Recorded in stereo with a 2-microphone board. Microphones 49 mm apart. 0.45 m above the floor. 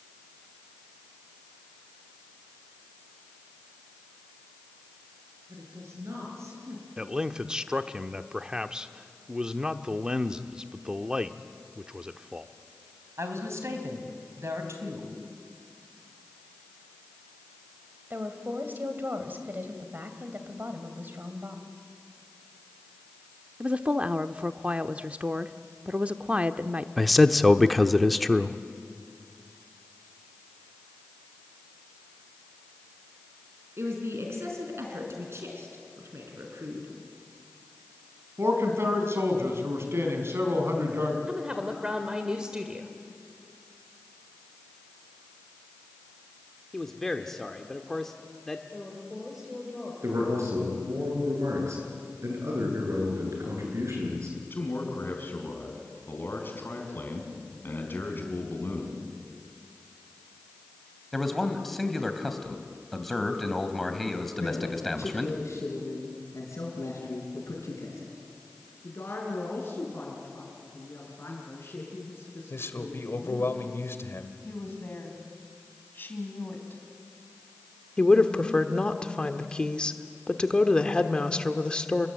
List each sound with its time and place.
5.5 s a woman speaking: 75° right (ahead or behind), 7.5 m
7.0 s a man speaking: 15° right (ahead or behind), 0.8 m
13.2 s a woman speaking: 70° right (ahead or behind), 3.5 m
18.1 s a woman speaking: 45° right (ahead or behind), 2.5 m
23.6 s a woman speaking: 25° right (ahead or behind), 0.7 m
27.0 s a man speaking: centre (ahead or behind), 0.8 m
33.8 s a woman speaking: 65° right (ahead or behind), 4.5 m
38.4 s a man speaking: 60° right (ahead or behind), 4 m
41.3 s a woman speaking: 15° right (ahead or behind), 1.7 m
46.7 s a man speaking: 10° left (ahead or behind), 1.2 m
48.7 s a woman speaking: 5° right (ahead or behind), 8.5 m
50.0 s a man speaking: 75° right (ahead or behind), 8 m
54.5 s a man speaking: 45° left (ahead or behind), 5 m
61.1 s a man speaking: 5° left (ahead or behind), 2.5 m
64.4 s a man speaking: 75° left (ahead or behind), 5.5 m
68.8 s a woman speaking: 55° left (ahead or behind), 5.5 m
72.5 s a man speaking: 60° left (ahead or behind), 1.9 m
74.4 s a woman speaking: 40° left (ahead or behind), 4 m
78.0 s a woman speaking: 20° left (ahead or behind), 1.3 m